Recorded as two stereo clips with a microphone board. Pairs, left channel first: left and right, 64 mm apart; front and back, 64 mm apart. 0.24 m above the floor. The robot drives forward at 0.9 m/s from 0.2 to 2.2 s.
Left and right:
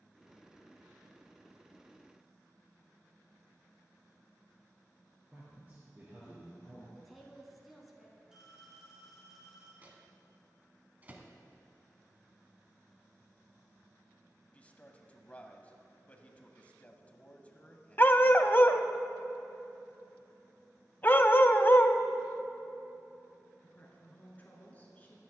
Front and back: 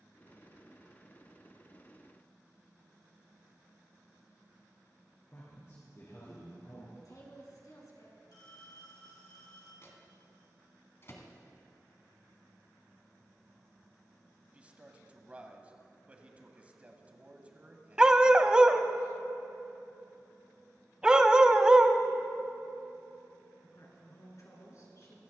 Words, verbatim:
Breakfast. We have a new home. The table is still spread. She started to rise, but he took a step towards her and apart from home troubles, she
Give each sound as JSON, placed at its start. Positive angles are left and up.
{"t": 5.3, "sound": "a man speaking", "azimuth_deg": -35, "distance_m": 3.5}
{"t": 6.9, "sound": "a woman speaking", "azimuth_deg": 0, "distance_m": 2.5}
{"t": 8.3, "sound": "a phone ringing", "azimuth_deg": -10, "distance_m": 2.5}
{"t": 9.8, "sound": "a microwave", "azimuth_deg": -35, "distance_m": 1.4}
{"t": 14.5, "sound": "a man speaking", "azimuth_deg": 135, "distance_m": 1.2}
{"t": 18.0, "sound": "a dog barking", "azimuth_deg": 115, "distance_m": 0.5}
{"t": 23.6, "sound": "a woman speaking", "azimuth_deg": 30, "distance_m": 3.0}